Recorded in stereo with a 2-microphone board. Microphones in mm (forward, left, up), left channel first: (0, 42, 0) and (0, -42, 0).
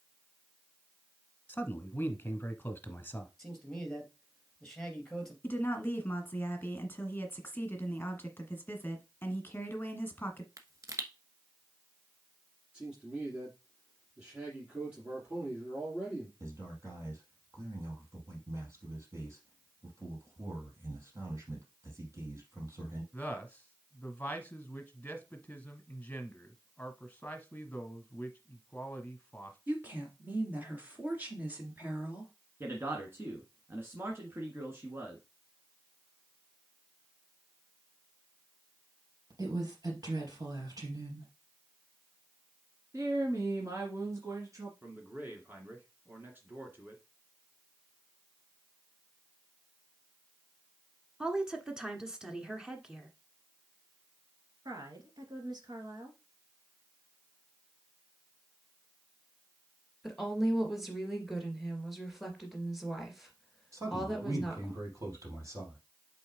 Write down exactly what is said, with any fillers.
Suddenly, Ween came very close to my son. Seems to me that the shaggy coats... He did not leave Maudsley Abbey until he had succeeded in the object of his visit, and he carried away in his pocket... Seems to me that the shaggy coats of our ponies are all ready. His dark eyes, glaring out of the white mask of his face, were full of horror and astonishment as he gazed from Sir Henry. Thus, the vices which despotism engenders are precisely those which equality fosters. You can't mean that her fortune is in peril. He had a daughter, too, and a smart and pretty girl she was. It was a dreadful afternoon. Dear me, my wound's going to trouble. From the grave, Heinrich, or next door to it. Holly took the time to study her headgear. Pride, echoed Miss Carlyle. But only what was really good in him was reflected in his wife. Suddenly, all that was not came very close to my side.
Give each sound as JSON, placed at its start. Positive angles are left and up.
{"t": 1.5, "sound": "a man speaking", "side_deg": 25, "distance_m": 1.2}
{"t": 3.4, "sound": "a man speaking", "side_deg": 5, "distance_m": 2.5}
{"t": 5.4, "sound": "a woman speaking", "side_deg": 25, "distance_m": 1.6}
{"t": 10.6, "sound": "a pop", "side_deg": -45, "distance_m": 1.1}
{"t": 12.7, "sound": "a man speaking", "side_deg": -20, "distance_m": 3.0}
{"t": 16.4, "sound": "a man speaking", "side_deg": -35, "distance_m": 4.5}
{"t": 23.1, "sound": "a man speaking", "side_deg": 20, "distance_m": 1.3}
{"t": 29.7, "sound": "a woman speaking", "side_deg": -20, "distance_m": 2.5}
{"t": 32.6, "sound": "a man speaking", "side_deg": -30, "distance_m": 1.5}
{"t": 39.3, "sound": "a woman speaking", "side_deg": -50, "distance_m": 3.5}
{"t": 42.9, "sound": "a woman speaking", "side_deg": -40, "distance_m": 1.9}
{"t": 44.8, "sound": "a man speaking", "side_deg": -25, "distance_m": 2.0}
{"t": 51.2, "sound": "a woman speaking", "side_deg": -10, "distance_m": 1.4}
{"t": 54.6, "sound": "a woman speaking", "side_deg": -55, "distance_m": 2.5}
{"t": 60.0, "sound": "a woman speaking", "side_deg": 0, "distance_m": 2.5}
{"t": 63.7, "sound": "a man speaking", "side_deg": -40, "distance_m": 4.0}